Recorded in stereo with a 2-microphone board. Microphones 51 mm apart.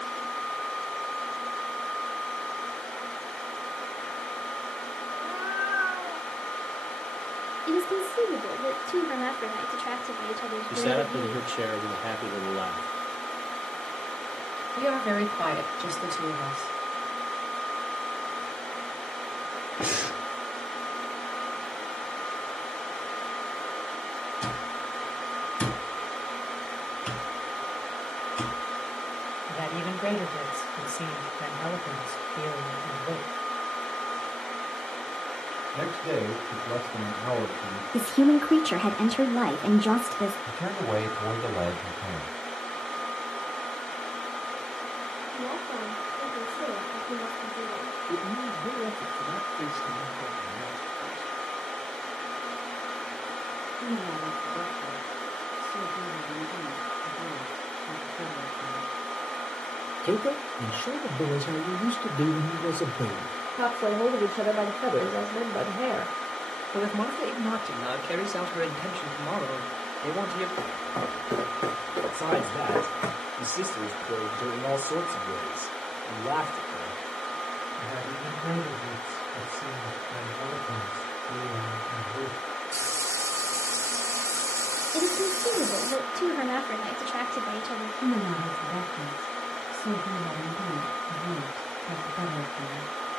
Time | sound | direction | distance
5.1 | a cat meowing | 55° right (ahead or behind) | 0.8 m
7.7 | a woman speaking | 15° left (ahead or behind) | 1.2 m
10.7 | a man speaking | 15° right (ahead or behind) | 1.0 m
14.8 | a woman speaking | 10° right (ahead or behind) | 2 m
19.8 | breathing | 25° right (ahead or behind) | 1.3 m
24.4 | an alarm clock | 20° left (ahead or behind) | 2.5 m
29.5 | a man speaking | 15° left (ahead or behind) | 1.2 m
35.7 | a man speaking | 20° right (ahead or behind) | 2.5 m
37.9 | a woman speaking | 5° left (ahead or behind) | 0.7 m
40.5 | a man speaking | 5° left (ahead or behind) | 1.6 m
45.3 | a woman speaking | 50° right (ahead or behind) | 1.5 m
48.1 | a man speaking | centre (ahead or behind) | 1.3 m
53.8 | a woman speaking | 25° right (ahead or behind) | 1.3 m
60.0 | a man speaking | 30° left (ahead or behind) | 0.9 m
63.5 | a woman speaking | 35° right (ahead or behind) | 1.1 m
66.7 | a man speaking | 10° right (ahead or behind) | 1.4 m
70.6 | footsteps | 80° right | 3 m
72.1 | a man speaking | 40° right (ahead or behind) | 1.7 m
77.8 | a man speaking | 40° right (ahead or behind) | 2 m
82.7 | frying | 75° right (ahead or behind) | 4 m
84.9 | a woman speaking | 15° right (ahead or behind) | 1.3 m
88.0 | a woman speaking | 55° right (ahead or behind) | 2 m